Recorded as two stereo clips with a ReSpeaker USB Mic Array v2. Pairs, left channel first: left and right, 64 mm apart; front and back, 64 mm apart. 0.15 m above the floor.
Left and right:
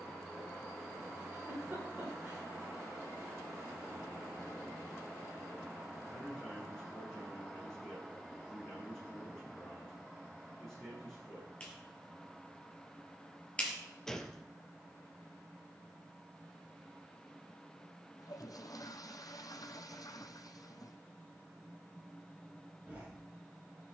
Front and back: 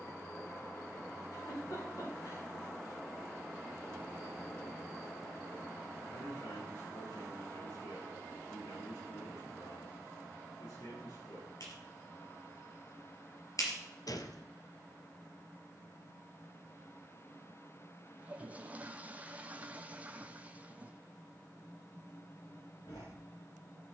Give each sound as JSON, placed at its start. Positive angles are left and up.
{"t": 1.3, "sound": "a giggle", "azimuth_deg": -25, "distance_m": 7.0}
{"t": 6.0, "sound": "a man speaking", "azimuth_deg": 10, "distance_m": 8.0}
{"t": 11.6, "sound": "a clap", "azimuth_deg": 20, "distance_m": 3.0}
{"t": 14.1, "sound": "a gunshot", "azimuth_deg": 10, "distance_m": 0.9}
{"t": 18.2, "sound": "a toilet flushing", "azimuth_deg": 110, "distance_m": 1.0}
{"t": 22.9, "sound": "a door slam", "azimuth_deg": -20, "distance_m": 8.0}